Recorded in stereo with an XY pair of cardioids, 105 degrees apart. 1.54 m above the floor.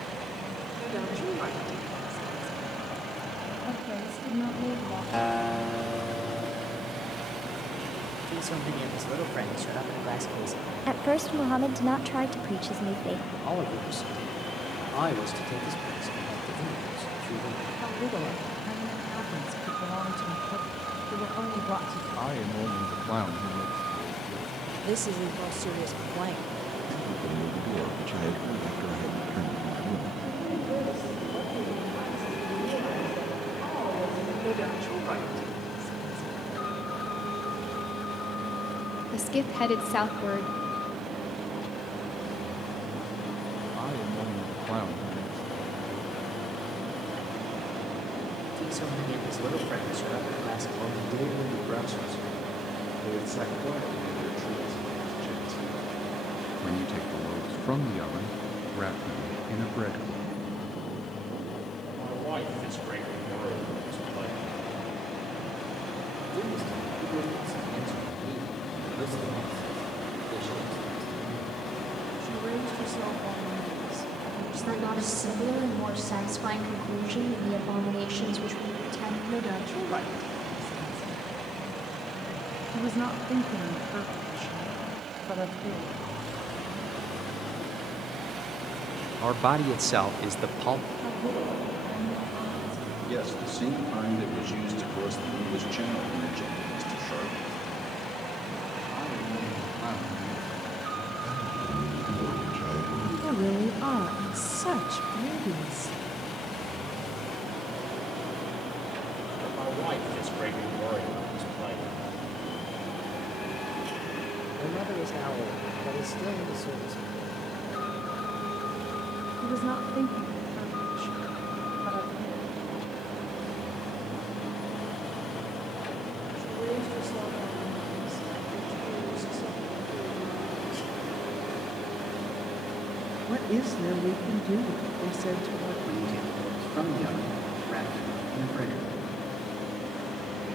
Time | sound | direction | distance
0.8 | a woman speaking | 30° right | 4.5 m
3.7 | a woman speaking | 20° left | 2 m
5.1 | a guitar | 5° left | 0.7 m
8.3 | a man speaking | 60° right | 1.6 m
10.9 | a woman speaking | straight ahead | 0.7 m
13.3 | a man speaking | 45° left | 1.6 m
17.7 | a woman speaking | 25° left | 1.0 m
22.2 | a man speaking | 25° left | 0.6 m
24.9 | a woman speaking | 65° right | 0.6 m
26.9 | a man speaking | 70° right | 1.5 m
30.2 | a woman speaking | 70° right | 7 m
34.4 | a woman speaking | 45° right | 5 m
39.1 | a woman speaking | 35° left | 0.7 m
43.8 | a man speaking | 30° right | 0.5 m
48.6 | a man speaking | 40° right | 3 m
50.8 | a man speaking | 45° right | 3 m
56.6 | a man speaking | 15° left | 0.7 m
61.9 | a man speaking | 55° right | 4.5 m
66.3 | a man speaking | 40° right | 6 m
72.2 | a woman speaking | 55° right | 2 m
74.5 | a woman speaking | 60° right | 3 m
79.3 | a woman speaking | 25° right | 2.5 m
82.7 | a woman speaking | 25° right | 0.9 m
89.2 | a man speaking | 55° right | 0.9 m
90.9 | a woman speaking | 60° right | 5 m
93.1 | a man speaking | 35° right | 3 m
98.9 | a man speaking | 15° right | 3 m
101.2 | a man speaking | 15° right | 3.5 m
103.2 | a woman speaking | 5° left | 1.5 m
109.4 | a man speaking | 35° right | 5 m
114.6 | a man speaking | 30° left | 1.3 m
119.4 | a woman speaking | 45° right | 2 m
126.4 | a woman speaking | 30° right | 5 m
133.3 | a woman speaking | 10° right | 1.8 m
135.8 | a man speaking | 25° right | 3.5 m